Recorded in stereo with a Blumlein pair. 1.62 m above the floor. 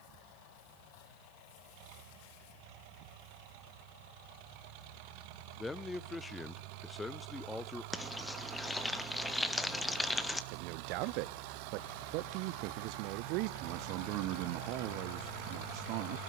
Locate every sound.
5.6 s a man speaking: 10° left, 0.7 m
7.9 s frying: 5° left, 1.4 m
10.5 s a man speaking: 45° right, 0.6 m
13.6 s a man speaking: 40° right, 1.3 m